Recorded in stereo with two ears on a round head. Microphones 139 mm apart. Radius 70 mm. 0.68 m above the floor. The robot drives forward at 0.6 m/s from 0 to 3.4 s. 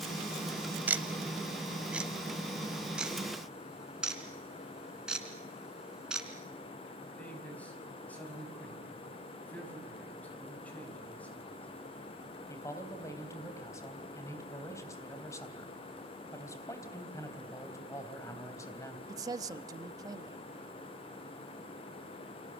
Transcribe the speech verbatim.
Followed the lady to her castle and ate voraciously of her supper, but was quite impenetrable to all her amorous advances. It says so to me plainly.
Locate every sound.
0.9 s ticking: 10° right (ahead or behind), 1.2 m; by 6.3 s 5° right (ahead or behind), 2.5 m
7.2 s a man speaking: 10° left (ahead or behind), 6 m
12.5 s a man speaking: 20° left (ahead or behind), 3 m
19.1 s a man speaking: 25° right (ahead or behind), 1.0 m